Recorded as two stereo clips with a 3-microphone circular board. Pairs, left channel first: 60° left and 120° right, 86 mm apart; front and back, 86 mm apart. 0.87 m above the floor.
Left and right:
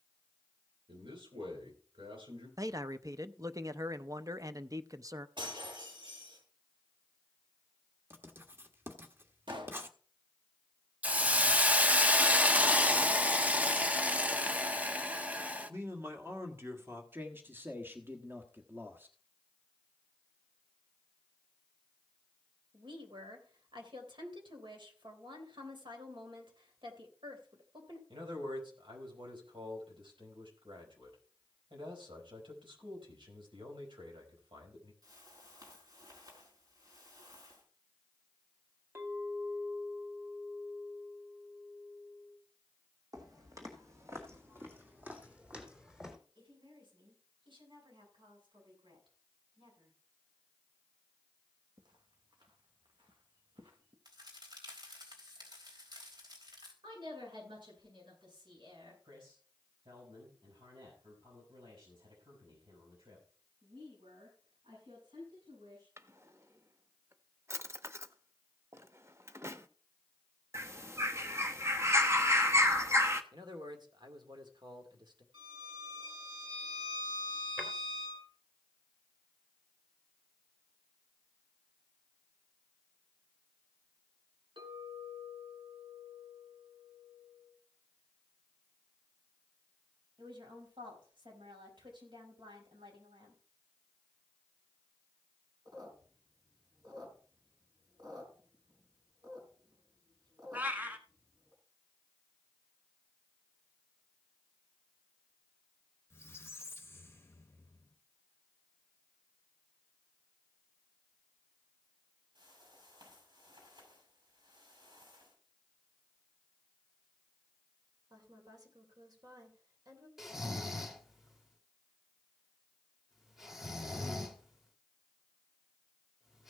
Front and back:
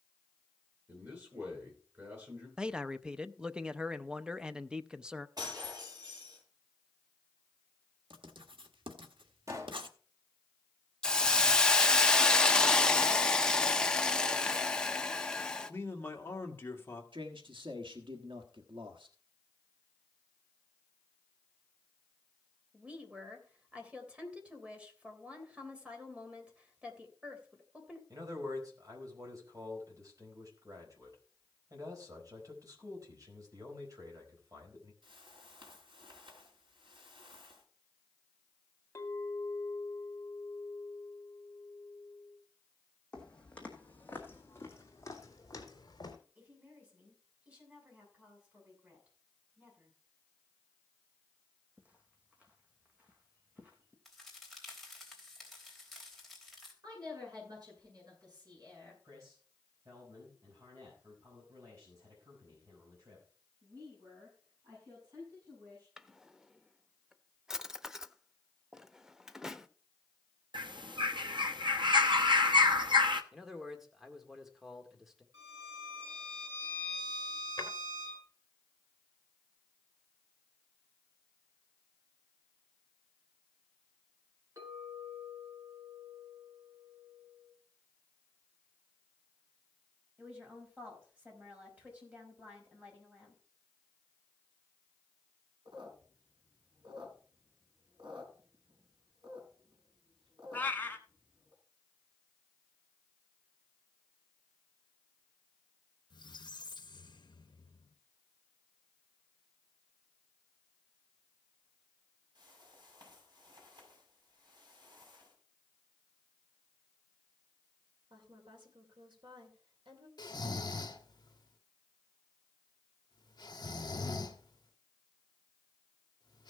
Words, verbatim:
In this way, passenger... Wait, I repeated, looking at her in wonder and in deep concern. Lean on my arm, dear father. Strange to say, she did not get lost. We were. I feel tempted to wish for one homicidal moment that the earth would open. In other words, I was what is called a distinguished graduate, and as such, I took to school teaching as the only trade I could find that... If he marries me, he shall never have cause for regret. Never. I never had much opinion of the sea air. Chris, Feldman, and Harnett from Public Relations had accompanied him on the trip. We were. I feel tempted to wish... In other words, I was what is called a distinct... It was your own fault, said Marilla, twitching down the blind and lighting a lamp. Left my bicycle close by, and we'll...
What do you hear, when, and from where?
0.9 s a man speaking: 110° right, 9.5 m
2.6 s a man speaking: 105° right, 0.6 m
5.4 s breaking glass: 140° right, 8 m
8.1 s writing: 175° left, 1.3 m
9.5 s a pop: 130° right, 1.6 m
11.0 s a hiss: 70° right, 0.8 m
15.7 s a man speaking: 60° right, 2 m
17.1 s a man speaking: 175° left, 1.4 m
22.7 s a woman speaking: 105° right, 3 m
28.1 s a man speaking: 135° right, 4.5 m
35.0 s a whoosh: 160° right, 4 m
39.0 s a clink: 60° right, 2 m
43.1 s footsteps: 80° right, 3 m; by 46.2 s 35° right, 2.5 m
46.4 s a woman speaking: 110° right, 8 m
51.8 s footsteps: 110° right, 1.8 m; by 54.0 s 105° right, 3 m
54.0 s a crack: 90° right, 4 m
56.8 s a woman speaking: 140° right, 8.5 m
59.0 s a man speaking: 130° right, 5 m
63.6 s a woman speaking: 135° right, 7.5 m
66.0 s a drawer: 100° right, 0.6 m
70.5 s a bird: 175° right, 1.0 m
73.3 s a man speaking: 95° right, 2.0 m
75.3 s a violin: 130° right, 9.5 m
77.6 s a drawer: 50° right, 2.5 m
84.6 s a clink: 130° right, 5 m
90.2 s a woman speaking: 105° right, 5.5 m
95.7 s a squeak: 155° right, 4.5 m
100.5 s a cat meowing: 60° right, 1.0 m
106.1 s a squeak: 5° left, 0.7 m
112.3 s a whoosh: 145° right, 6.5 m
118.1 s a woman speaking: 160° right, 3.5 m
120.2 s snoring: 35° right, 1.6 m